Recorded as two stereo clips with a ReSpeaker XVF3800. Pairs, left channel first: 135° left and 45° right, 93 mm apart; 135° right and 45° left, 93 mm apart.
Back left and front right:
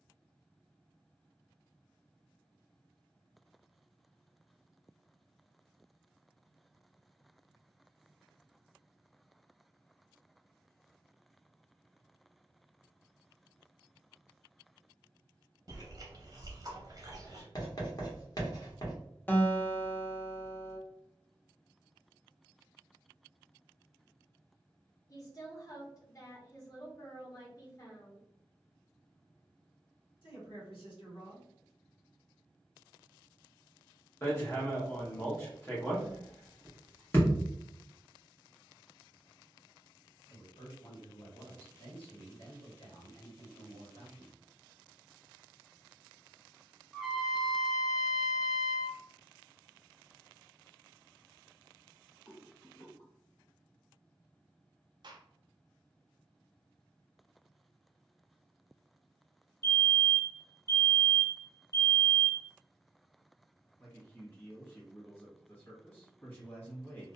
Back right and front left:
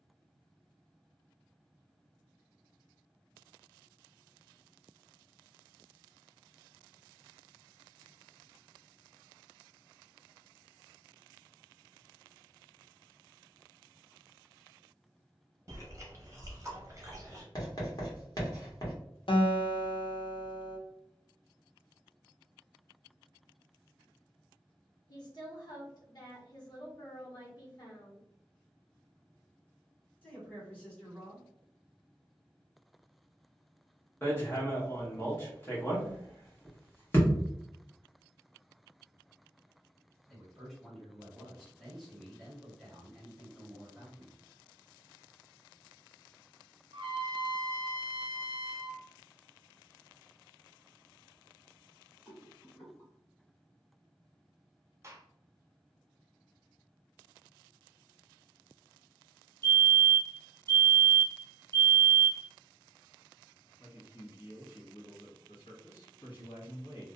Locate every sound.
15.7 s chewing: 5° right, 0.8 m
17.6 s writing: straight behind, 1.0 m
19.3 s a guitar: 155° right, 0.6 m
25.1 s a woman speaking: 175° right, 1.0 m
30.2 s a man speaking: 150° left, 1.4 m
34.2 s hammering: 175° left, 0.9 m
40.3 s a man speaking: 140° left, 1.3 m
46.9 s a trumpet: 45° left, 0.6 m
52.2 s a rattle: 165° left, 1.6 m
55.0 s a gunshot: 10° right, 0.5 m
59.6 s a fire alarm: 175° left, 1.4 m
63.8 s a man speaking: 160° right, 1.3 m